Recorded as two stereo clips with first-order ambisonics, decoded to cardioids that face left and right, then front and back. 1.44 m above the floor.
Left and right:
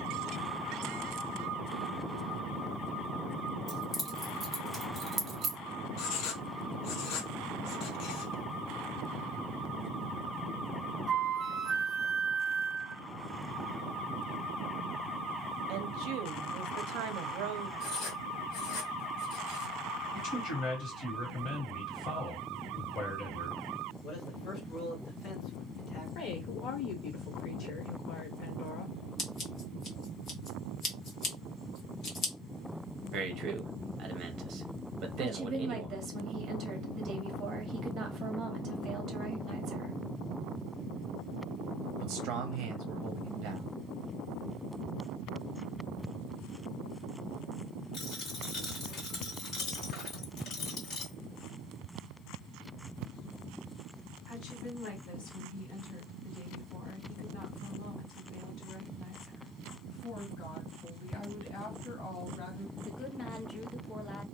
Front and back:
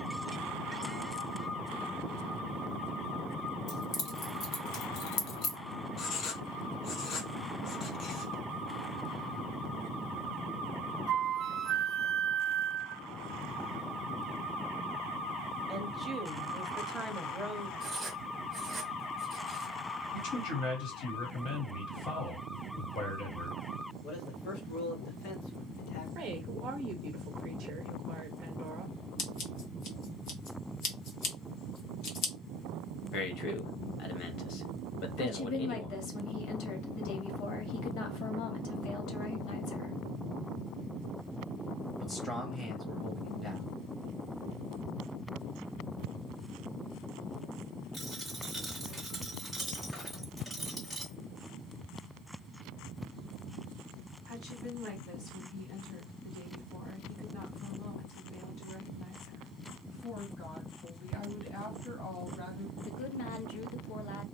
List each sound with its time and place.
3.7 s keys jangling: 25° left, 1.5 m; by 5.6 s 40° right, 1.0 m
6.0 s writing: 55° left, 0.5 m
11.1 s a flute: 150° right, 0.7 m
15.7 s a woman speaking: 90° right, 0.6 m
17.8 s writing: 100° left, 1.0 m
20.1 s a man speaking: 40° left, 1.6 m
24.0 s a man speaking: 35° left, 1.3 m
26.1 s a woman speaking: 125° left, 0.6 m
29.2 s scissors: 35° left, 1.1 m
33.1 s a man speaking: 40° right, 0.8 m
35.2 s a woman speaking: 35° right, 1.0 m
42.0 s a man speaking: 80° right, 0.6 m
47.9 s a dropped coin: 75° left, 1.6 m
54.3 s a woman speaking: 50° left, 1.8 m
59.9 s a woman speaking: 45° left, 1.9 m
62.8 s a woman speaking: 10° left, 0.7 m